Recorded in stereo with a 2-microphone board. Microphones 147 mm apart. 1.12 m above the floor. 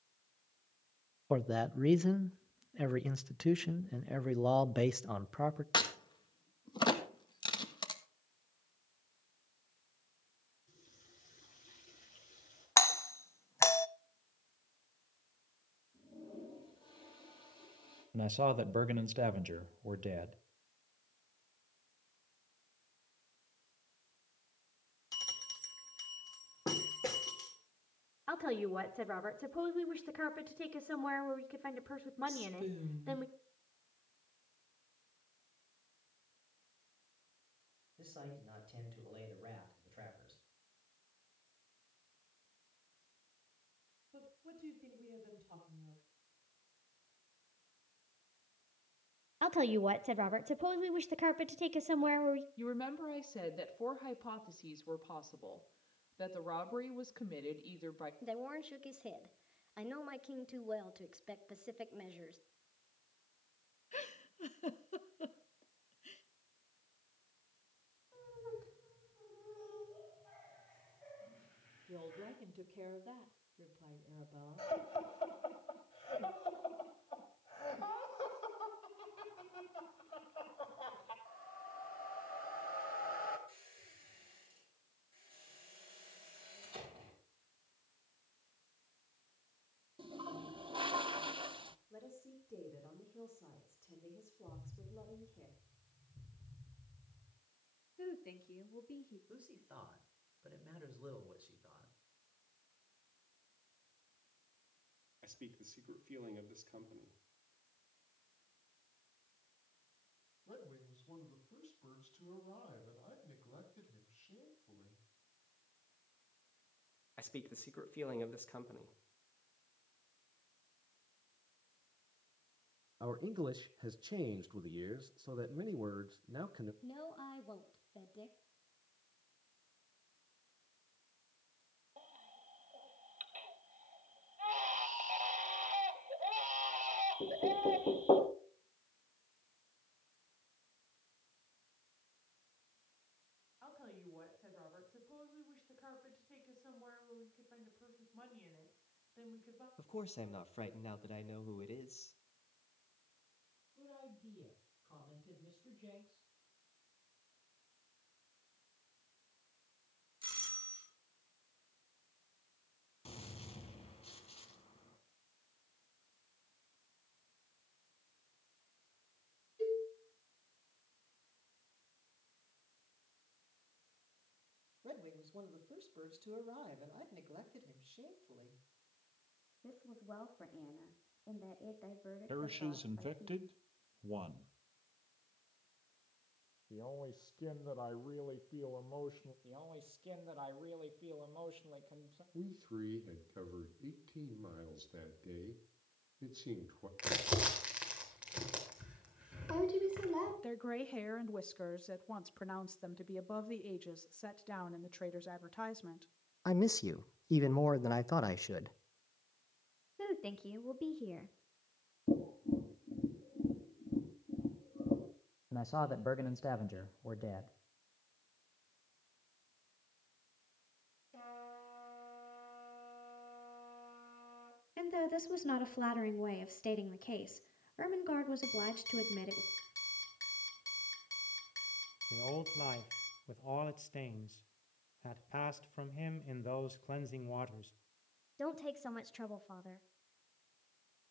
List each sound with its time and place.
1.3 s a man speaking: 5° right (ahead or behind), 0.6 m
5.7 s a crack: 30° left (ahead or behind), 1.5 m
10.7 s a running tap: 60° left (ahead or behind), 10 m
12.8 s a doorbell: 20° left (ahead or behind), 0.5 m
15.9 s a toilet flushing: 30° left (ahead or behind), 5 m
18.1 s a man speaking: 60° right (ahead or behind), 0.8 m
25.1 s a bell: 25° left (ahead or behind), 2 m
28.3 s a woman speaking: 5° left (ahead or behind), 1.6 m
32.3 s a woman speaking: 45° right (ahead or behind), 2.5 m
38.0 s a man speaking: 35° right (ahead or behind), 8 m
44.1 s a woman speaking: 75° right (ahead or behind), 2.5 m
49.4 s a woman speaking: 50° right (ahead or behind), 0.8 m
52.6 s a woman speaking: 30° left (ahead or behind), 1.6 m
58.2 s a woman speaking: 5° right (ahead or behind), 1.3 m
63.9 s a giggle: 55° left (ahead or behind), 0.8 m
68.1 s laughter: 10° left (ahead or behind), 7 m
71.9 s a woman speaking: 45° right (ahead or behind), 2 m
74.6 s laughter: 45° left (ahead or behind), 5.5 m
81.2 s a whoosh: 75° left (ahead or behind), 3.5 m
83.5 s a squeak: 35° right (ahead or behind), 9.5 m
90.0 s a toilet flushing: 35° right (ahead or behind), 0.6 m
91.9 s a woman speaking: 15° left (ahead or behind), 4.5 m
94.5 s an explosion: 5° left (ahead or behind), 2.5 m
98.0 s a woman speaking: 80° left, 1.8 m
99.3 s a man speaking: 10° right (ahead or behind), 4 m
105.2 s a man speaking: 65° right (ahead or behind), 2.5 m
110.5 s a man speaking: 50° left (ahead or behind), 7 m
117.2 s a man speaking: 10° left (ahead or behind), 1.7 m
123.0 s a man speaking: 30° right (ahead or behind), 0.7 m
126.8 s a woman speaking: 35° left (ahead or behind), 1.6 m
132.0 s a baby crying: 60° right (ahead or behind), 1.4 m
137.2 s knocking: 50° left (ahead or behind), 3 m
143.6 s a woman speaking: 5° left (ahead or behind), 6.5 m
149.8 s a man speaking: 45° left (ahead or behind), 1.2 m
153.8 s a man speaking: 30° left (ahead or behind), 10 m
160.2 s a doorbell: 35° right (ahead or behind), 5 m
163.1 s a gunshot: 40° left (ahead or behind), 2.5 m
169.6 s a cowbell: 50° left (ahead or behind), 9 m
174.8 s a man speaking: 40° right (ahead or behind), 3.5 m
179.6 s a woman speaking: 15° left (ahead or behind), 2 m
182.3 s a man speaking: 40° right (ahead or behind), 1.0 m
186.7 s a man speaking: 30° left (ahead or behind), 0.7 m
189.4 s a man speaking: 40° right (ahead or behind), 1.9 m
192.3 s a man speaking: 30° right (ahead or behind), 2.5 m
197.0 s crumpling: 10° right (ahead or behind), 4 m
200.4 s a woman speaking: 5° left (ahead or behind), 1.1 m
206.4 s a man speaking: 25° left (ahead or behind), 0.5 m
210.0 s a woman speaking: 5° left (ahead or behind), 0.8 m
212.1 s tapping: 70° left (ahead or behind), 2 m
215.5 s a man speaking: 20° left (ahead or behind), 0.8 m
221.1 s a trumpet: 55° left (ahead or behind), 5.5 m
224.8 s a woman speaking: 70° left (ahead or behind), 1.6 m
228.4 s an alarm clock: 20° left (ahead or behind), 3.5 m
232.1 s a man speaking: 60° left (ahead or behind), 0.9 m
238.4 s a woman speaking: centre (ahead or behind), 0.9 m